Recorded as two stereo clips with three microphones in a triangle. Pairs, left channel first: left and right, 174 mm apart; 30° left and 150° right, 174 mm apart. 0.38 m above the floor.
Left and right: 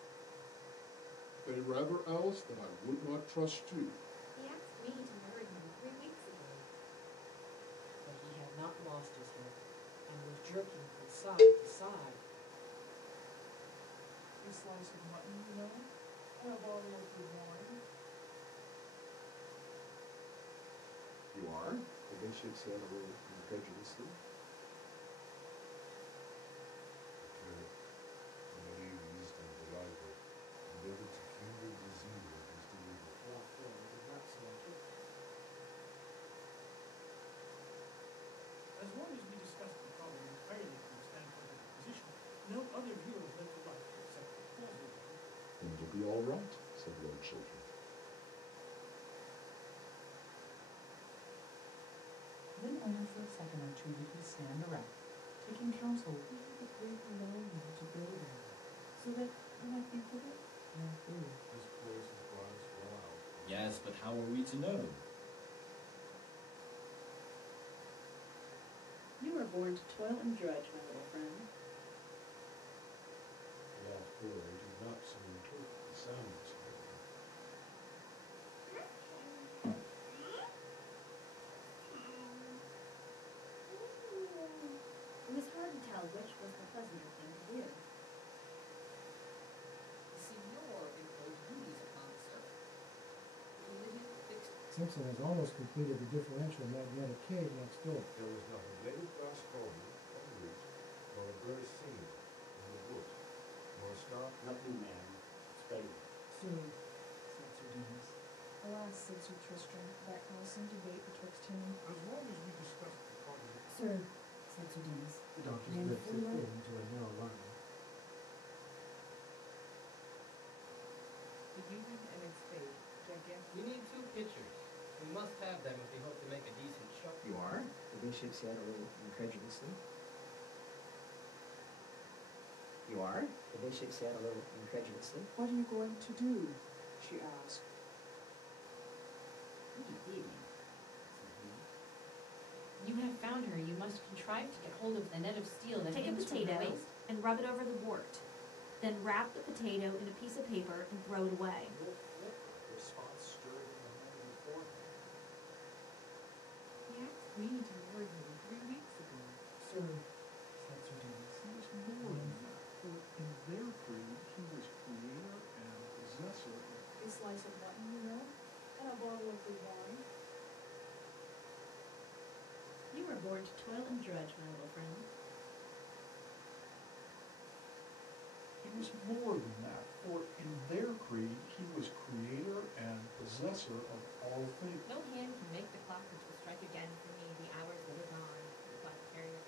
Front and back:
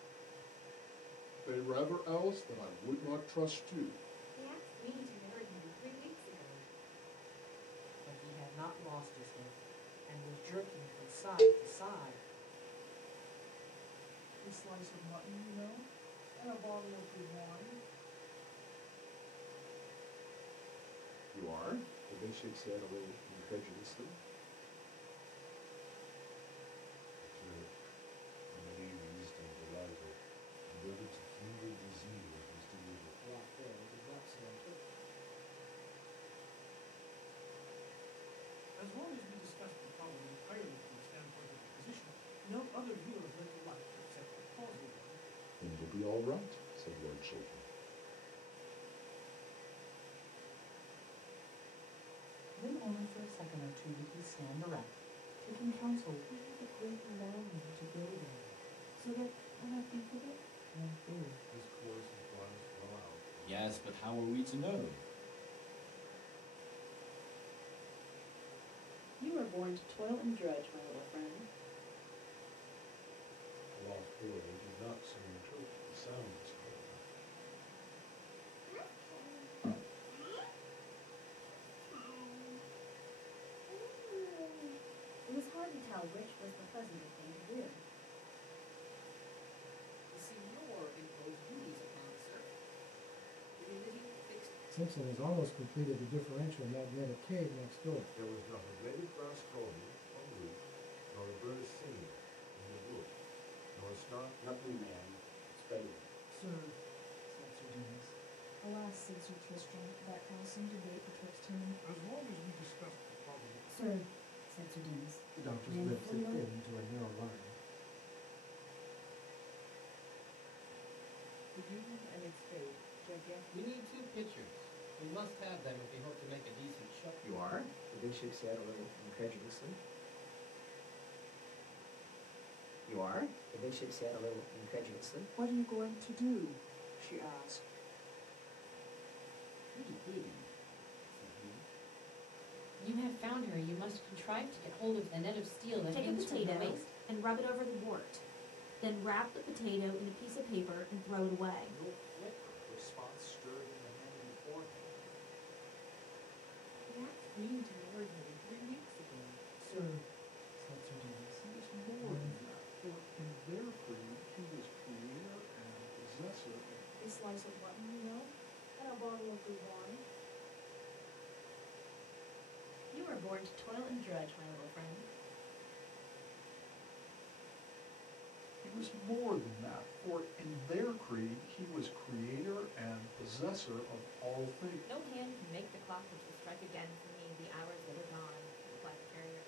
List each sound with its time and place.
1.5 s a man speaking: 70° left, 0.9 m
4.3 s a woman speaking: 80° left, 1.2 m
8.1 s a woman speaking: 80° right, 1.0 m
11.4 s a cowbell: 85° left, 0.5 m
14.4 s a woman speaking: 165° left, 1.6 m
21.3 s a man speaking: 115° right, 0.8 m
27.2 s a man speaking: 40° left, 0.9 m
33.2 s a man speaking: 40° left, 1.6 m
38.8 s a man speaking: 170° right, 1.4 m
45.6 s a man speaking: 65° left, 0.9 m
52.6 s a woman speaking: 105° left, 1.3 m
56.3 s a woman speaking: 135° left, 1.5 m
61.5 s a man speaking: 175° right, 1.6 m
63.5 s a man speaking: 165° right, 1.3 m
69.2 s a woman speaking: 120° right, 0.9 m
73.8 s a man speaking: 90° left, 1.5 m
78.7 s a child speaking: 70° left, 1.3 m
85.2 s a woman speaking: 110° left, 1.8 m
90.1 s a man speaking: 145° right, 1.2 m
94.7 s a man speaking: 85° right, 1.3 m
98.2 s a man speaking: 115° left, 1.9 m
104.4 s a man speaking: 145° right, 1.5 m
106.3 s a woman speaking: 120° left, 2.0 m
108.6 s a woman speaking: 10° left, 1.0 m
111.8 s a man speaking: 35° right, 0.9 m
113.7 s a woman speaking: 115° left, 1.7 m
115.3 s a man speaking: 60° right, 1.0 m
121.5 s a woman speaking: 35° left, 1.2 m
123.5 s a man speaking: 170° left, 1.5 m
127.2 s a man speaking: 135° left, 0.9 m
132.9 s a man speaking: 65° left, 0.8 m
135.4 s a woman speaking: 100° right, 0.8 m
139.7 s a man speaking: 110° right, 1.2 m
142.8 s a woman speaking: 170° left, 1.8 m
145.9 s a woman speaking: 5° right, 1.0 m
151.7 s a man speaking: 45° right, 0.9 m
156.9 s a woman speaking: 175° right, 1.1 m
159.6 s a woman speaking: 130° left, 1.8 m
161.4 s a man speaking: 165° left, 0.8 m
167.0 s a woman speaking: 70° left, 1.0 m
172.9 s a woman speaking: 120° left, 2.0 m
178.6 s a man speaking: 120° left, 1.7 m
184.9 s a woman speaking: 95° left, 1.0 m